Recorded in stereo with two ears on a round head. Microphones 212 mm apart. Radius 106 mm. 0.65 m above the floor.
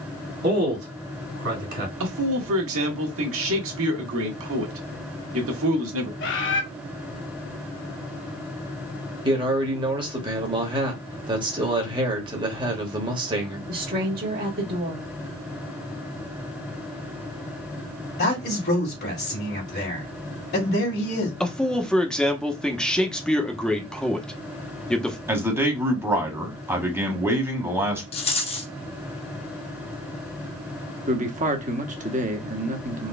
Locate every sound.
0.4 s a man speaking: 55° right (ahead or behind), 2 m
2.0 s a man speaking: 60° right (ahead or behind), 1.3 m
6.2 s a bird: 50° left (ahead or behind), 0.9 m
9.2 s a man speaking: 20° right (ahead or behind), 1.2 m
13.7 s a woman speaking: 40° right (ahead or behind), 1.5 m
18.2 s a man speaking: 45° left (ahead or behind), 2.0 m
21.4 s a man speaking: 5° left (ahead or behind), 0.7 m
25.3 s a man speaking: 10° right (ahead or behind), 1.3 m
28.1 s a rattle: 25° left (ahead or behind), 0.6 m
31.1 s a man speaking: 35° right (ahead or behind), 0.8 m